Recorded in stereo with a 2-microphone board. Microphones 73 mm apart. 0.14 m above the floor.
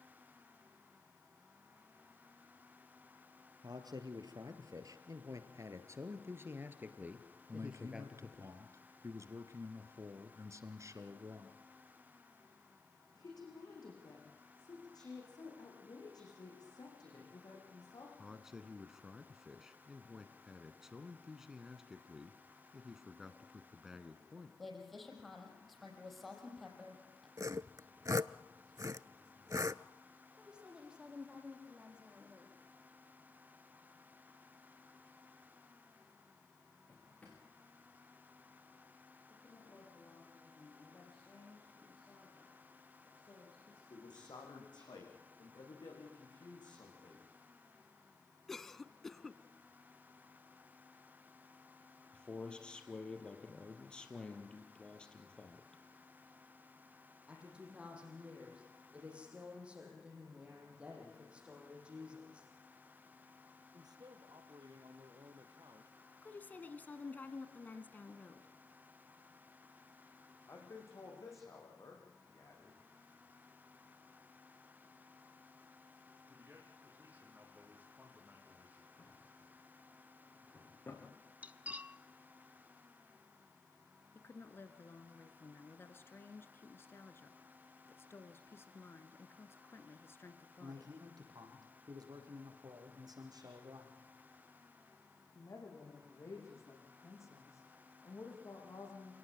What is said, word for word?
Hogg said he would fry the fish and went at it so enthusiastically that he forgot to cook it. He was working in a hole in some show rock. He demanded them, since she had so outrageously accepted it without consulting. Hogg said he would fry the fish and went at it so enthusiastically that he forgot to put the bag of coins. Lay the fish upon it, sprinkle with salt and pepper. How do you say that you're seldom driving with the nuns on the road? It was soldered tight and evidently confused something. The forest swayed like an ardent swain deep lost in thought. After two thousand years, it is still uncertain to whom we are indebted for the story of Jesus. Instead of operating on their own account, could you say that you saw them driving up the Lansdowne Road? I've been told this, however, he added. The exposition of those fundamentals. He could not live long away from them without a strange, acute nostalgia that stole his peace of mind and consequently his strength of body. When he came to Pond, he was working in a hole in some shell rock. He never would have raised like the princess, and would have thought Rosalind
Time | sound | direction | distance
3.6 | a man speaking | 65° right (ahead or behind) | 3 m
7.5 | a man speaking | 45° right (ahead or behind) | 1.9 m
13.2 | a woman speaking | 65° left (ahead or behind) | 9 m
18.2 | a man speaking | 5° right (ahead or behind) | 1.5 m
24.6 | a woman speaking | centre (ahead or behind) | 6 m
27.4 | sawing | 50° right (ahead or behind) | 0.5 m
30.3 | a woman speaking | 10° right (ahead or behind) | 5.5 m
36.9 | a drawer | 20° left (ahead or behind) | 8 m
39.3 | a woman speaking | 35° left (ahead or behind) | 8.5 m
43.9 | a man speaking | 80° left | 8.5 m
48.5 | a cough | 5° left (ahead or behind) | 1.0 m
52.1 | a man speaking | 15° left (ahead or behind) | 3.5 m
57.3 | a woman speaking | 15° right (ahead or behind) | 7 m
63.7 | a man speaking | 70° right (ahead or behind) | 3 m
66.2 | a woman speaking | 25° left (ahead or behind) | 1.4 m
70.5 | a man speaking | 45° left (ahead or behind) | 8 m
76.3 | a man speaking | 25° right (ahead or behind) | 5.5 m
79.0 | a drawer | 35° left (ahead or behind) | 6 m
81.4 | cutlery clinking | 20° right (ahead or behind) | 0.8 m
84.2 | a woman speaking | 35° left (ahead or behind) | 1.7 m
90.6 | a man speaking | 65° right (ahead or behind) | 6 m
95.3 | a woman speaking | 45° left (ahead or behind) | 8.5 m